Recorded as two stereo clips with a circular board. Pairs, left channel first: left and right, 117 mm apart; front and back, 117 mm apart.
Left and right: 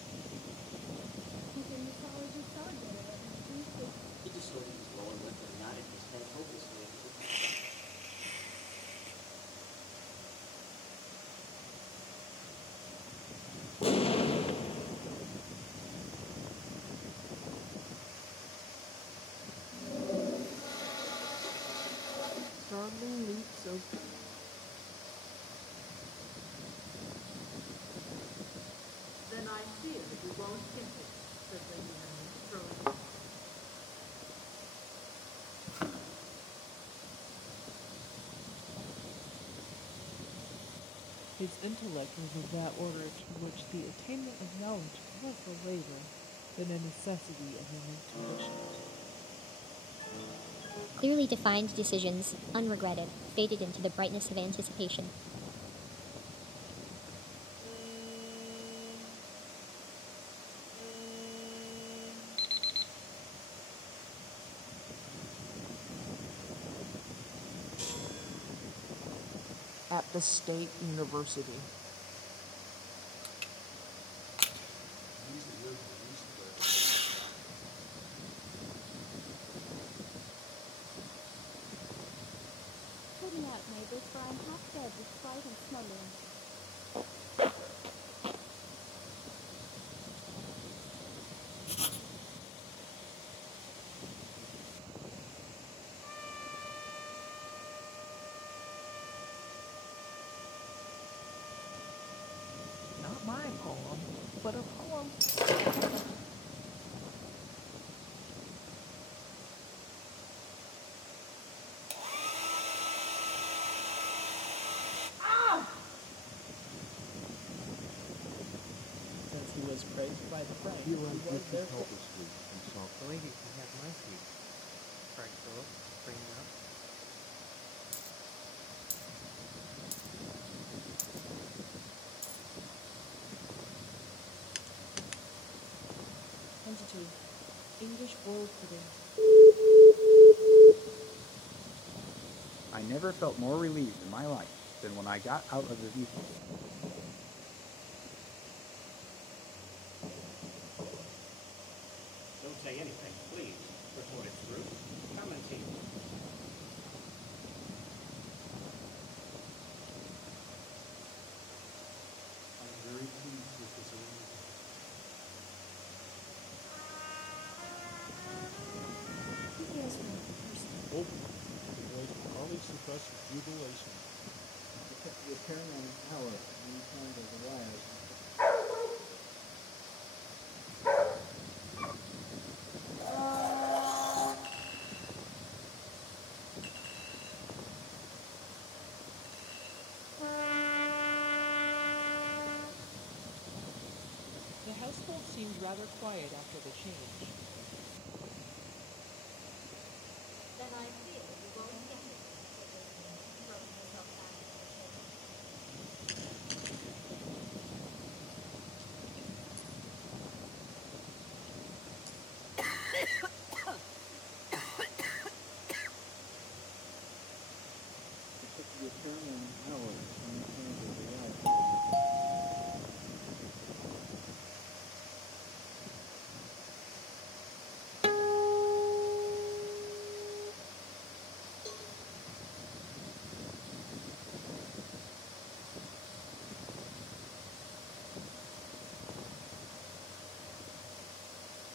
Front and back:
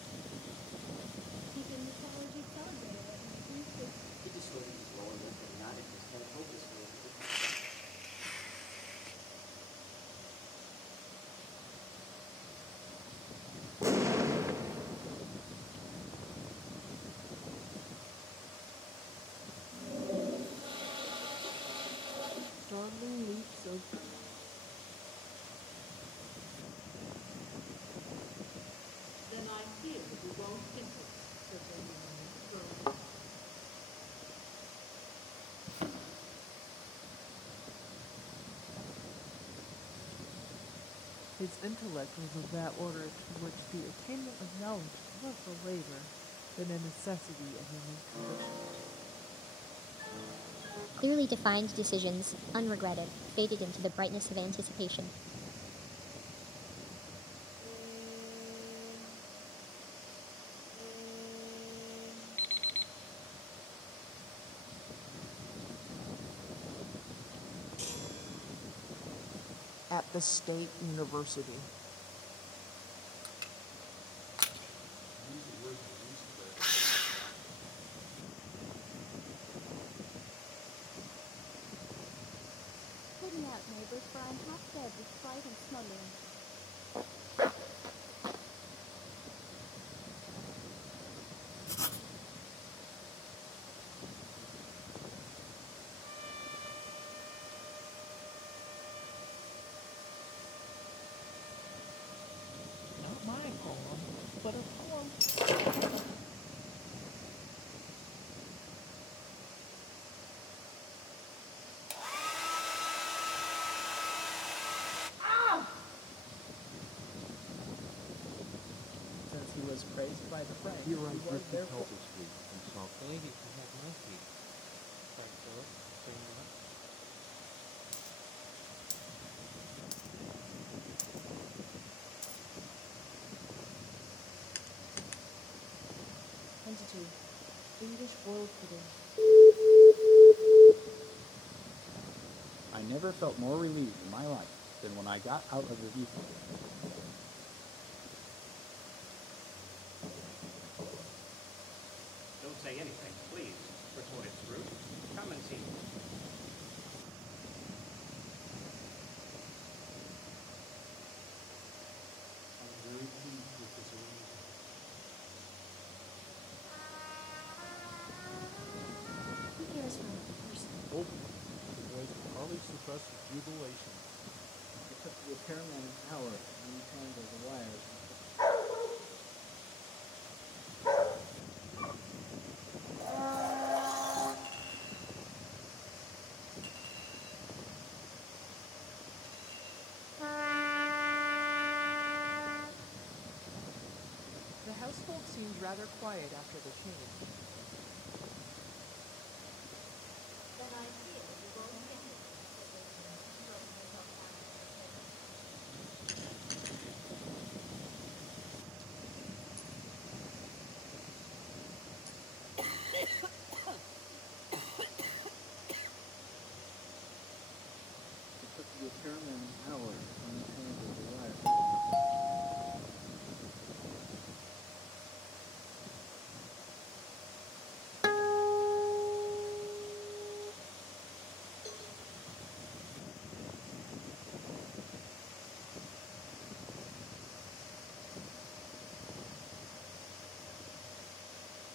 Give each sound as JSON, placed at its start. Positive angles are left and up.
{"t": 1.6, "sound": "a woman speaking", "azimuth_deg": -145, "distance_m": 3.0}
{"t": 4.2, "sound": "a man speaking", "azimuth_deg": 60, "distance_m": 5.0}
{"t": 7.2, "sound": "laughter", "azimuth_deg": -85, "distance_m": 1.1}
{"t": 13.8, "sound": "an explosion", "azimuth_deg": 120, "distance_m": 1.0}
{"t": 19.7, "sound": "a toilet flushing", "azimuth_deg": 145, "distance_m": 2.0}
{"t": 22.6, "sound": "a woman speaking", "azimuth_deg": -145, "distance_m": 1.1}
{"t": 23.9, "sound": "a snare drum", "azimuth_deg": 65, "distance_m": 6.5}
{"t": 29.3, "sound": "a woman speaking", "azimuth_deg": 25, "distance_m": 4.0}
{"t": 32.9, "sound": "a thud", "azimuth_deg": -20, "distance_m": 1.0}
{"t": 35.7, "sound": "a thud", "azimuth_deg": -175, "distance_m": 3.5}
{"t": 41.4, "sound": "a woman speaking", "azimuth_deg": 70, "distance_m": 0.7}
{"t": 48.1, "sound": "a piano", "azimuth_deg": 125, "distance_m": 1.2}
{"t": 51.0, "sound": "a woman speaking", "azimuth_deg": -130, "distance_m": 0.5}
{"t": 57.6, "sound": "a phone buzzing", "azimuth_deg": 120, "distance_m": 6.0}
{"t": 62.4, "sound": "an alarm clock", "azimuth_deg": -60, "distance_m": 0.9}
{"t": 67.8, "sound": "a chime", "azimuth_deg": -170, "distance_m": 3.5}
{"t": 69.9, "sound": "a woman speaking", "azimuth_deg": -45, "distance_m": 0.9}
{"t": 73.2, "sound": "crushing", "azimuth_deg": -125, "distance_m": 1.7}
{"t": 75.2, "sound": "a man speaking", "azimuth_deg": 80, "distance_m": 5.5}
{"t": 76.6, "sound": "a drill", "azimuth_deg": -80, "distance_m": 1.5}
{"t": 83.2, "sound": "a woman speaking", "azimuth_deg": 50, "distance_m": 0.6}
{"t": 87.0, "sound": "a zipper", "azimuth_deg": -125, "distance_m": 1.5}
{"t": 91.7, "sound": "writing", "azimuth_deg": 65, "distance_m": 1.0}
{"t": 96.0, "sound": "a trumpet", "azimuth_deg": 170, "distance_m": 2.0}
{"t": 103.0, "sound": "a woman speaking", "azimuth_deg": 25, "distance_m": 1.1}
{"t": 105.2, "sound": "breaking glass", "azimuth_deg": 45, "distance_m": 6.5}
{"t": 111.9, "sound": "a hair dryer", "azimuth_deg": -90, "distance_m": 1.2}
{"t": 115.2, "sound": "a shout", "azimuth_deg": -135, "distance_m": 1.7}
{"t": 119.3, "sound": "a man speaking", "azimuth_deg": -50, "distance_m": 1.5}
{"t": 120.8, "sound": "a man speaking", "azimuth_deg": 100, "distance_m": 1.1}
{"t": 123.0, "sound": "a man speaking", "azimuth_deg": -155, "distance_m": 1.1}
{"t": 127.9, "sound": "a dropped coin", "azimuth_deg": -80, "distance_m": 1.0}
{"t": 134.6, "sound": "crushing", "azimuth_deg": -15, "distance_m": 1.0}
{"t": 136.7, "sound": "a woman speaking", "azimuth_deg": 120, "distance_m": 1.5}
{"t": 139.2, "sound": "an alarm", "azimuth_deg": -90, "distance_m": 0.6}
{"t": 142.7, "sound": "a man speaking", "azimuth_deg": 150, "distance_m": 0.7}
{"t": 146.2, "sound": "knocking", "azimuth_deg": 145, "distance_m": 9.5}
{"t": 152.4, "sound": "a man speaking", "azimuth_deg": 100, "distance_m": 4.5}
{"t": 162.6, "sound": "a man speaking", "azimuth_deg": 150, "distance_m": 3.5}
{"t": 166.6, "sound": "a trumpet", "azimuth_deg": 75, "distance_m": 5.0}
{"t": 169.6, "sound": "a woman speaking", "azimuth_deg": 95, "distance_m": 4.0}
{"t": 170.9, "sound": "a man speaking", "azimuth_deg": 110, "distance_m": 1.1}
{"t": 174.9, "sound": "a man speaking", "azimuth_deg": 75, "distance_m": 1.6}
{"t": 178.4, "sound": "a dog barking", "azimuth_deg": 30, "distance_m": 1.0}
{"t": 183.0, "sound": "a blender", "azimuth_deg": 125, "distance_m": 4.5}
{"t": 184.4, "sound": "a clink", "azimuth_deg": 130, "distance_m": 6.5}
{"t": 190.2, "sound": "a trumpet", "azimuth_deg": 110, "distance_m": 2.5}
{"t": 194.6, "sound": "a woman speaking", "azimuth_deg": -115, "distance_m": 1.5}
{"t": 200.6, "sound": "a woman speaking", "azimuth_deg": 50, "distance_m": 6.0}
{"t": 206.1, "sound": "crushing", "azimuth_deg": 125, "distance_m": 9.0}
{"t": 212.6, "sound": "a cough", "azimuth_deg": 175, "distance_m": 0.5}
{"t": 218.4, "sound": "a man speaking", "azimuth_deg": -115, "distance_m": 3.0}
{"t": 221.4, "sound": "a doorbell", "azimuth_deg": -100, "distance_m": 2.0}
{"t": 228.0, "sound": "a guitar", "azimuth_deg": -120, "distance_m": 1.1}
{"t": 231.7, "sound": "a cowbell", "azimuth_deg": 170, "distance_m": 7.0}